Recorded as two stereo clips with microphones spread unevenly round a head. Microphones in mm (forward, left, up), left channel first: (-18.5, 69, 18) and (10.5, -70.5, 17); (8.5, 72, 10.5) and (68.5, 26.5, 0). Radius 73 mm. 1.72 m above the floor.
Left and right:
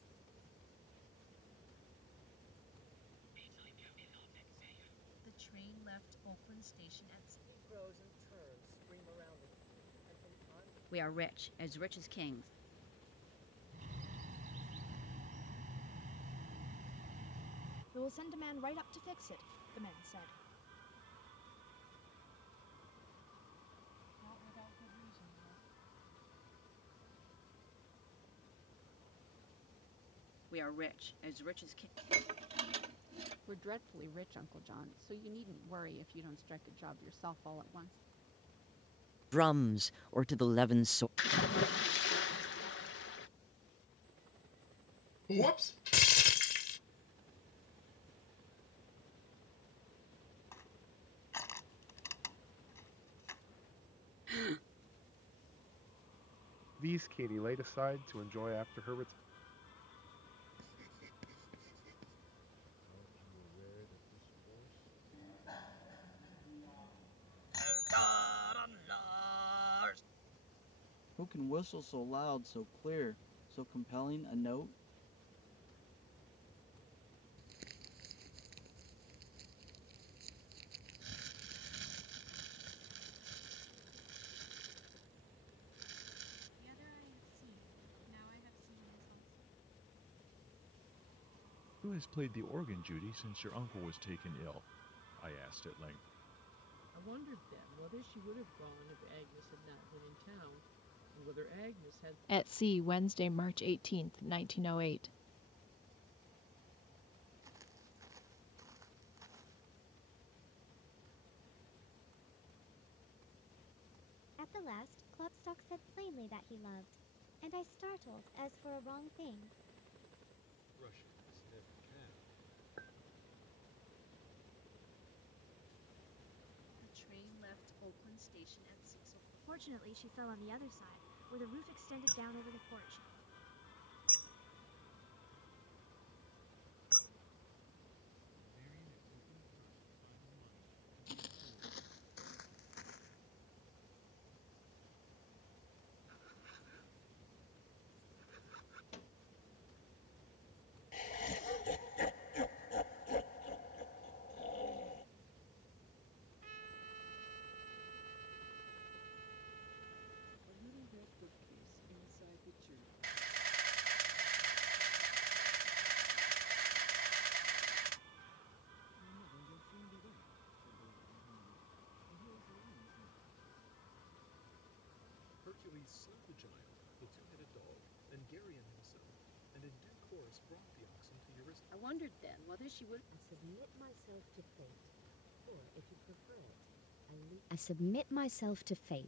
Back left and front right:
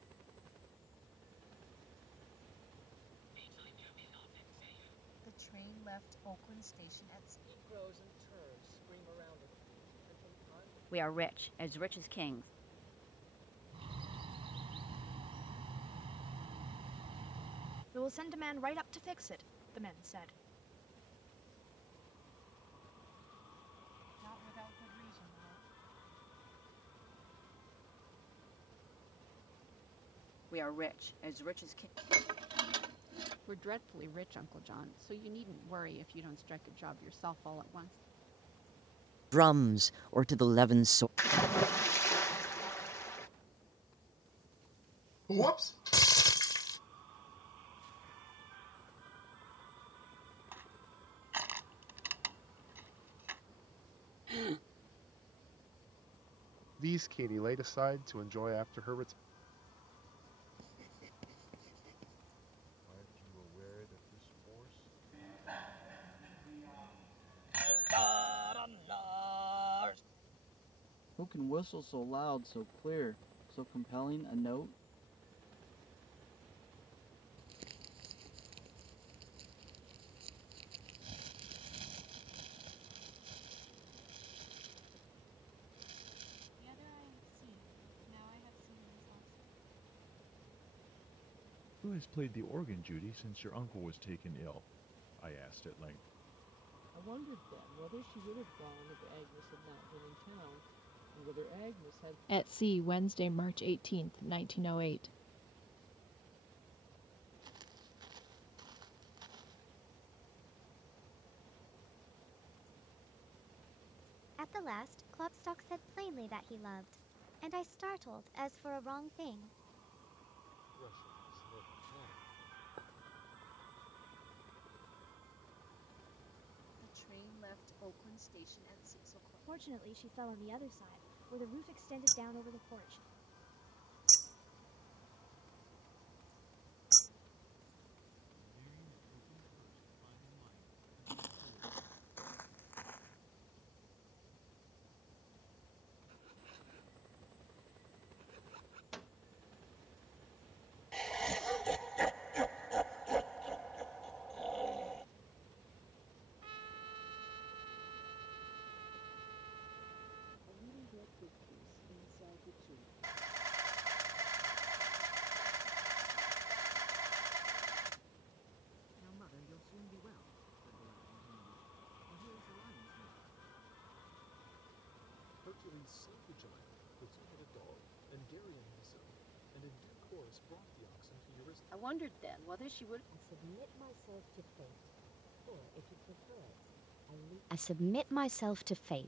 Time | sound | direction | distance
3.4 | whispering | 35° right | ?
5.2 | a woman speaking | 95° left | ?
7.5 | a man speaking | 5° right | ?
10.9 | a woman speaking | 80° left | ?
13.7 | a bird | 35° right | ?
17.9 | a woman speaking | 45° left | ?
24.2 | a woman speaking | 45° left | ?
30.5 | a woman speaking | 95° left | ?
32.0 | dishes clattering | 30° right | ?
33.5 | a woman speaking | 15° right | ?
39.3 | a man speaking | 10° left | ?
41.2 | a splash | 90° left | ?
45.3 | breaking glass | 130° left | ?
50.5 | crushing | 25° left | ?
54.3 | a gasp | 80° right | ?
56.8 | a man speaking | straight ahead | ?
60.6 | writing | 60° right | ?
62.9 | a man speaking | 65° left | ?
65.1 | a bicycle bell | 35° left | ?
67.6 | singing | 90° right | ?
71.2 | a man speaking | 150° left | ?
77.4 | crumpling | 50° right | ?
81.0 | crumpling | 85° right | ?
86.6 | a woman speaking | 55° right | ?
91.8 | a man speaking | 155° right | ?
96.9 | a woman speaking | 90° right | ?
102.3 | a woman speaking | 160° left | ?
107.4 | footsteps | 10° right | ?
114.4 | a woman speaking | 55° left | ?
120.8 | a man speaking | 125° left | ?
122.8 | a clink | 50° right | ?
126.8 | a woman speaking | 100° left | ?
129.5 | a woman speaking | 75° right | ?
132.1 | hammering | straight ahead | ?
138.4 | a man speaking | 45° right | ?
141.1 | footsteps | 105° left | ?
146.1 | a zipper | 65° right | ?
148.9 | a microwave | 55° left | ?
150.9 | laughter | 60° left | ?
156.4 | a trumpet | 35° right | ?
160.5 | a woman speaking | 100° right | ?
163.0 | a camera shutter | 110° right | ?
169.0 | a man speaking | 55° left | ?
175.4 | a man speaking | 130° left | ?
181.7 | a woman speaking | 75° left | ?
183.1 | a woman speaking | 60° right | ?
187.5 | a woman speaking | 70° left | ?